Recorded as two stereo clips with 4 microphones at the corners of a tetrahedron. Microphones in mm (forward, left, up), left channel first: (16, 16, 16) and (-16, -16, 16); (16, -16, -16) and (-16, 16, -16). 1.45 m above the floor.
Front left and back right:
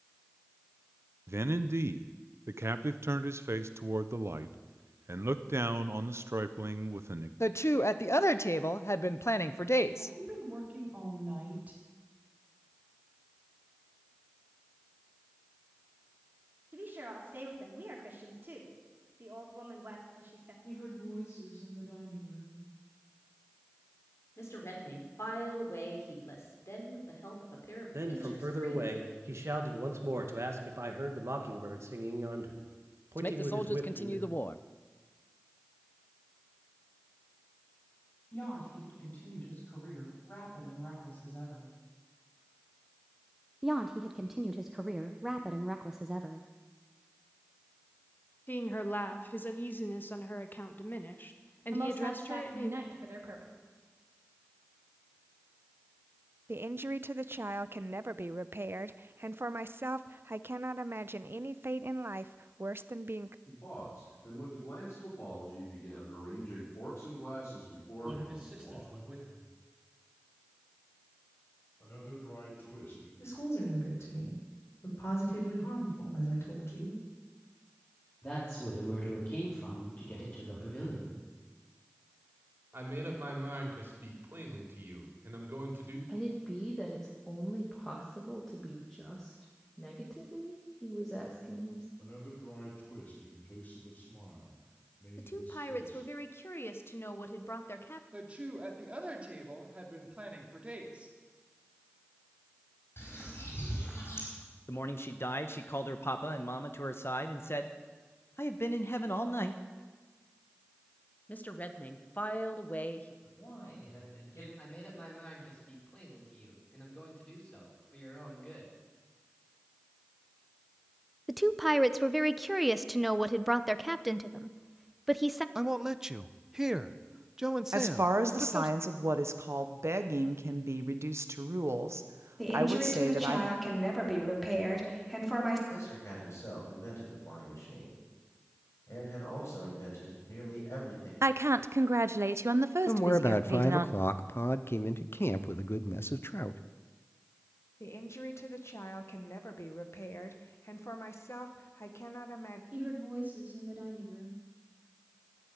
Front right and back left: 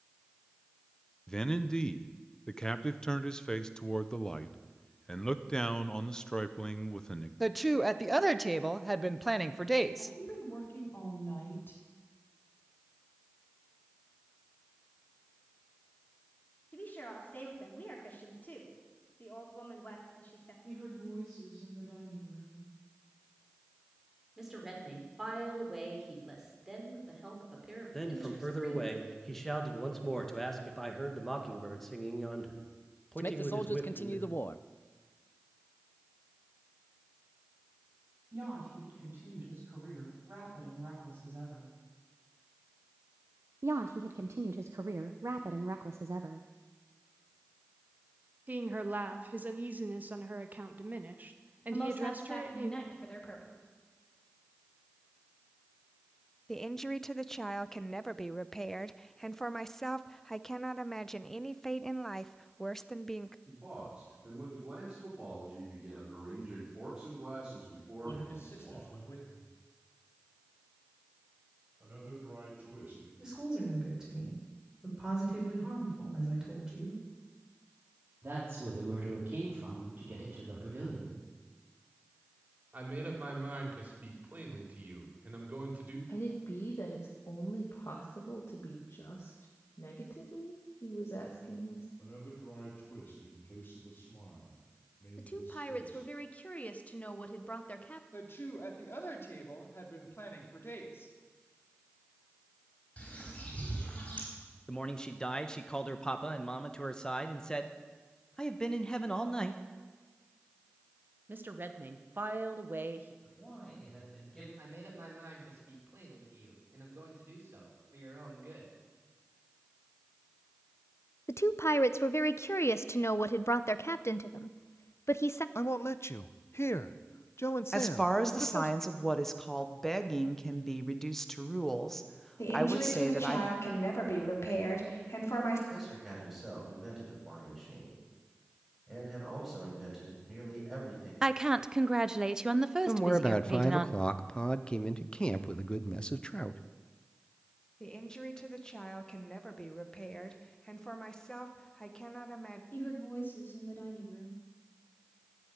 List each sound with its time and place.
1.3 s a man speaking: 120° right, 0.7 m
7.4 s a woman speaking: 45° left, 0.7 m
10.0 s a woman speaking: 80° right, 4 m
16.7 s a woman speaking: 95° right, 3 m
20.6 s a woman speaking: 45° left, 5.5 m
24.4 s a woman speaking: 55° left, 4 m
27.9 s a man speaking: 125° right, 1.9 m
33.2 s a man speaking: straight ahead, 0.6 m
38.3 s a woman speaking: 95° left, 8.5 m
43.6 s a woman speaking: 140° left, 0.7 m
48.5 s a woman speaking: 85° left, 1.3 m
51.7 s a woman speaking: 115° right, 2.5 m
56.5 s a woman speaking: 125° right, 0.5 m
63.5 s a man speaking: 65° left, 4.5 m
68.0 s a man speaking: 70° right, 4.5 m
71.8 s a man speaking: 85° left, 7.5 m
73.2 s a woman speaking: 60° left, 6 m
78.2 s a woman speaking: 90° left, 4 m
82.7 s a man speaking: 170° right, 3.5 m
86.1 s a woman speaking: 40° right, 1.9 m
92.0 s a man speaking: 5° right, 3 m
95.2 s a woman speaking: 15° left, 1.2 m
98.1 s a woman speaking: 75° right, 2.5 m
103.0 s a bird: 15° left, 5 m
104.7 s a man speaking: 25° left, 0.8 m
111.3 s a woman speaking: 95° left, 1.2 m
113.2 s a man speaking: 40° left, 6.5 m
114.6 s a man speaking: 105° left, 5 m
121.3 s a woman speaking: 50° right, 0.6 m
125.5 s a man speaking: 60° right, 0.6 m
127.7 s a woman speaking: 125° right, 1.1 m
132.4 s a woman speaking: 45° right, 3.5 m
135.7 s a man speaking: 50° left, 9.5 m
141.2 s a woman speaking: 150° right, 0.6 m
142.9 s a man speaking: 25° left, 0.7 m
147.8 s a woman speaking: 30° left, 1.5 m
152.7 s a woman speaking: 85° right, 3.5 m